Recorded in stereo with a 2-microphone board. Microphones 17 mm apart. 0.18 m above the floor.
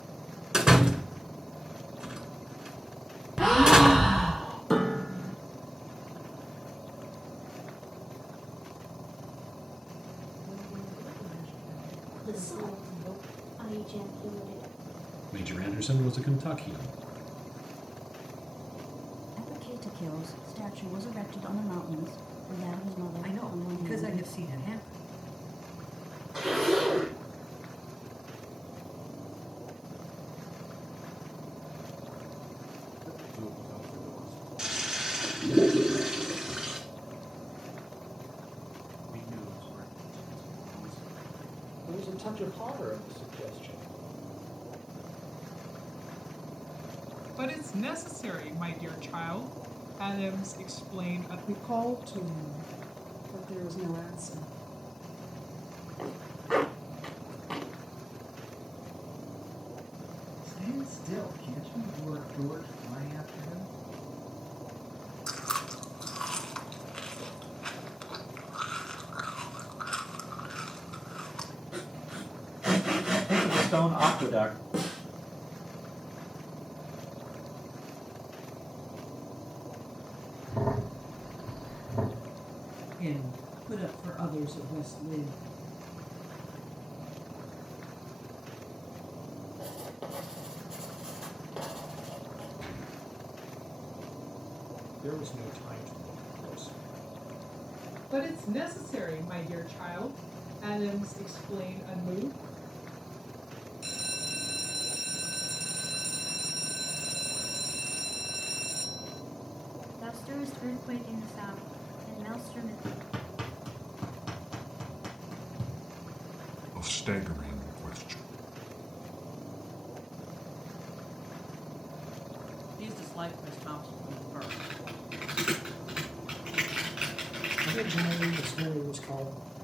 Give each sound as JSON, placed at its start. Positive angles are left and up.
{"t": 0.5, "sound": "a door slam", "side_deg": -55, "distance_m": 1.7}
{"t": 3.4, "sound": "a gasp", "side_deg": -20, "distance_m": 4.5}
{"t": 4.7, "sound": "a piano", "side_deg": 25, "distance_m": 0.8}
{"t": 10.4, "sound": "a woman speaking", "side_deg": -55, "distance_m": 5.0}
{"t": 12.2, "sound": "a woman speaking", "side_deg": -55, "distance_m": 7.0}
{"t": 15.3, "sound": "a man speaking", "side_deg": 40, "distance_m": 2.5}
{"t": 19.4, "sound": "a woman speaking", "side_deg": -5, "distance_m": 1.6}
{"t": 23.2, "sound": "a man speaking", "side_deg": 30, "distance_m": 1.7}
{"t": 26.3, "sound": "a zipper", "side_deg": -30, "distance_m": 8.0}
{"t": 33.0, "sound": "a man speaking", "side_deg": -50, "distance_m": 6.0}
{"t": 34.6, "sound": "a toilet flushing", "side_deg": -50, "distance_m": 2.5}
{"t": 39.1, "sound": "a man speaking", "side_deg": -35, "distance_m": 8.5}
{"t": 41.9, "sound": "a man speaking", "side_deg": 25, "distance_m": 4.0}
{"t": 47.4, "sound": "a woman speaking", "side_deg": -20, "distance_m": 1.4}
{"t": 51.5, "sound": "a woman speaking", "side_deg": 10, "distance_m": 3.5}
{"t": 56.0, "sound": "a zipper", "side_deg": 25, "distance_m": 1.7}
{"t": 60.4, "sound": "a man speaking", "side_deg": -70, "distance_m": 4.0}
{"t": 65.3, "sound": "chewing", "side_deg": 45, "distance_m": 0.9}
{"t": 71.7, "sound": "sawing", "side_deg": -65, "distance_m": 6.0}
{"t": 73.3, "sound": "a man speaking", "side_deg": -30, "distance_m": 8.5}
{"t": 74.7, "sound": "a snare drum", "side_deg": -50, "distance_m": 3.5}
{"t": 80.5, "sound": "a crack", "side_deg": 25, "distance_m": 4.5}
{"t": 83.0, "sound": "a woman speaking", "side_deg": 45, "distance_m": 2.5}
{"t": 89.6, "sound": "writing", "side_deg": -40, "distance_m": 4.0}
{"t": 92.6, "sound": "a gunshot", "side_deg": -5, "distance_m": 3.0}
{"t": 95.0, "sound": "a man speaking", "side_deg": -65, "distance_m": 3.5}
{"t": 98.1, "sound": "a woman speaking", "side_deg": -70, "distance_m": 6.5}
{"t": 103.8, "sound": "a bell", "side_deg": -20, "distance_m": 0.6}
{"t": 110.0, "sound": "a woman speaking", "side_deg": 15, "distance_m": 1.5}
{"t": 112.8, "sound": "hammering", "side_deg": -30, "distance_m": 5.5}
{"t": 116.8, "sound": "a man speaking", "side_deg": -10, "distance_m": 1.3}
{"t": 122.8, "sound": "a woman speaking", "side_deg": -30, "distance_m": 2.0}
{"t": 124.4, "sound": "typing on a keyboard", "side_deg": -70, "distance_m": 5.5}
{"t": 127.6, "sound": "a man speaking", "side_deg": 25, "distance_m": 3.0}